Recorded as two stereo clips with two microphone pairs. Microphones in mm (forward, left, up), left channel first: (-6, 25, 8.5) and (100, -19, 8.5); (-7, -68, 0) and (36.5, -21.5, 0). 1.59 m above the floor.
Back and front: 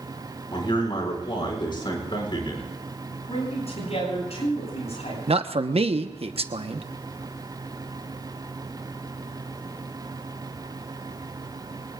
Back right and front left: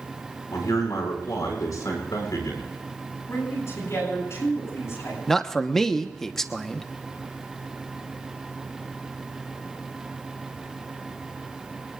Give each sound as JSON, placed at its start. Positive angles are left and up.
{"t": 0.5, "sound": "a man speaking", "azimuth_deg": -155, "distance_m": 6.0}
{"t": 3.3, "sound": "a man speaking", "azimuth_deg": -175, "distance_m": 10.0}
{"t": 5.3, "sound": "a man speaking", "azimuth_deg": -50, "distance_m": 1.2}